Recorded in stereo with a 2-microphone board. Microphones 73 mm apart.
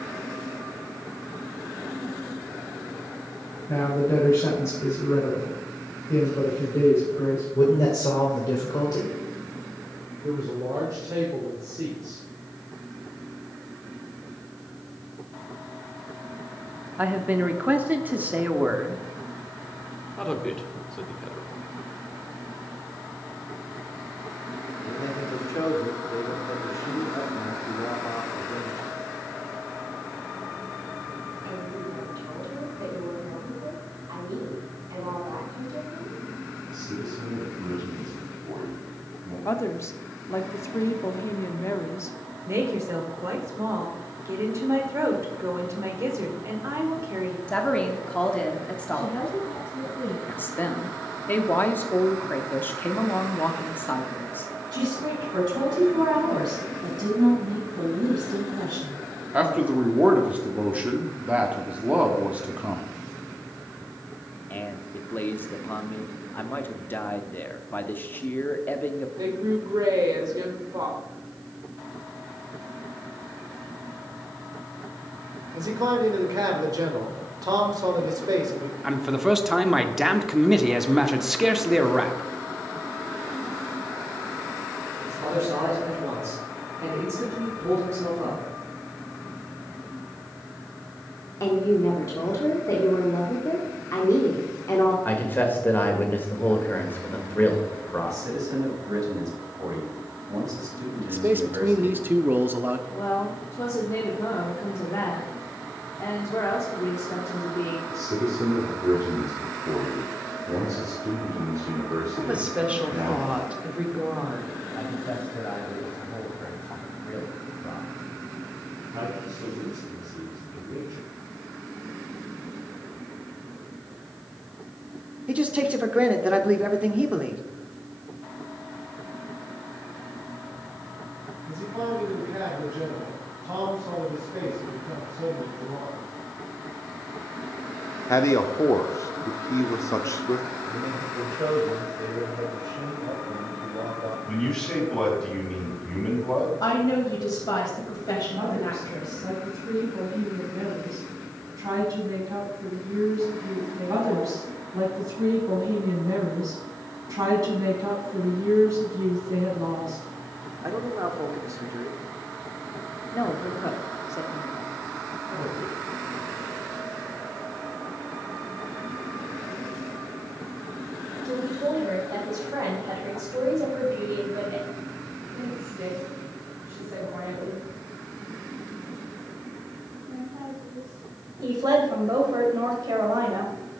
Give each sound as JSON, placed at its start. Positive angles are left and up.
{"t": 3.7, "sound": "a man speaking", "side_deg": 40, "distance_m": 2.5}
{"t": 7.5, "sound": "a man speaking", "side_deg": 55, "distance_m": 1.8}
{"t": 10.2, "sound": "a man speaking", "side_deg": -50, "distance_m": 2.0}
{"t": 17.0, "sound": "a man speaking", "side_deg": -25, "distance_m": 1.0}
{"t": 20.2, "sound": "a man speaking", "side_deg": 10, "distance_m": 1.2}
{"t": 24.8, "sound": "a man speaking", "side_deg": 45, "distance_m": 1.5}
{"t": 31.4, "sound": "a woman speaking", "side_deg": -70, "distance_m": 5.0}
{"t": 36.7, "sound": "a man speaking", "side_deg": -60, "distance_m": 4.5}
{"t": 39.5, "sound": "a woman speaking", "side_deg": 40, "distance_m": 0.8}
{"t": 42.5, "sound": "a woman speaking", "side_deg": -40, "distance_m": 2.0}
{"t": 47.5, "sound": "a woman speaking", "side_deg": 15, "distance_m": 1.3}
{"t": 48.9, "sound": "a woman speaking", "side_deg": 45, "distance_m": 4.0}
{"t": 50.3, "sound": "a woman speaking", "side_deg": 25, "distance_m": 0.8}
{"t": 54.7, "sound": "a woman speaking", "side_deg": -75, "distance_m": 5.5}
{"t": 59.3, "sound": "a man speaking", "side_deg": -20, "distance_m": 1.3}
{"t": 64.5, "sound": "a man speaking", "side_deg": 25, "distance_m": 0.8}
{"t": 69.2, "sound": "a woman speaking", "side_deg": -60, "distance_m": 1.9}
{"t": 75.5, "sound": "a man speaking", "side_deg": -60, "distance_m": 1.8}
{"t": 78.8, "sound": "a man speaking", "side_deg": -5, "distance_m": 0.8}
{"t": 85.0, "sound": "a man speaking", "side_deg": -50, "distance_m": 4.5}
{"t": 91.4, "sound": "a woman speaking", "side_deg": 45, "distance_m": 1.4}
{"t": 95.0, "sound": "a man speaking", "side_deg": 25, "distance_m": 1.9}
{"t": 98.1, "sound": "a man speaking", "side_deg": -60, "distance_m": 4.0}
{"t": 101.1, "sound": "a man speaking", "side_deg": -30, "distance_m": 0.7}
{"t": 102.9, "sound": "a woman speaking", "side_deg": 40, "distance_m": 1.5}
{"t": 107.9, "sound": "a man speaking", "side_deg": -50, "distance_m": 1.9}
{"t": 112.2, "sound": "a woman speaking", "side_deg": -20, "distance_m": 1.5}
{"t": 114.8, "sound": "a man speaking", "side_deg": 25, "distance_m": 2.5}
{"t": 118.9, "sound": "a man speaking", "side_deg": -65, "distance_m": 4.5}
{"t": 125.3, "sound": "a man speaking", "side_deg": -20, "distance_m": 1.0}
{"t": 131.5, "sound": "a man speaking", "side_deg": -40, "distance_m": 3.5}
{"t": 138.1, "sound": "a man speaking", "side_deg": 45, "distance_m": 0.8}
{"t": 140.7, "sound": "a man speaking", "side_deg": -70, "distance_m": 2.0}
{"t": 144.3, "sound": "a man speaking", "side_deg": 10, "distance_m": 4.0}
{"t": 146.6, "sound": "a woman speaking", "side_deg": 60, "distance_m": 4.0}
{"t": 148.4, "sound": "a woman speaking", "side_deg": -60, "distance_m": 5.5}
{"t": 153.9, "sound": "a woman speaking", "side_deg": -55, "distance_m": 5.0}
{"t": 160.6, "sound": "a man speaking", "side_deg": -45, "distance_m": 1.4}
{"t": 163.1, "sound": "a woman speaking", "side_deg": 40, "distance_m": 1.2}
{"t": 165.3, "sound": "a man speaking", "side_deg": -75, "distance_m": 6.0}
{"t": 171.2, "sound": "a woman speaking", "side_deg": -55, "distance_m": 3.5}
{"t": 175.3, "sound": "a woman speaking", "side_deg": -35, "distance_m": 4.5}
{"t": 180.1, "sound": "a woman speaking", "side_deg": -55, "distance_m": 5.5}
{"t": 181.4, "sound": "a woman speaking", "side_deg": -60, "distance_m": 3.0}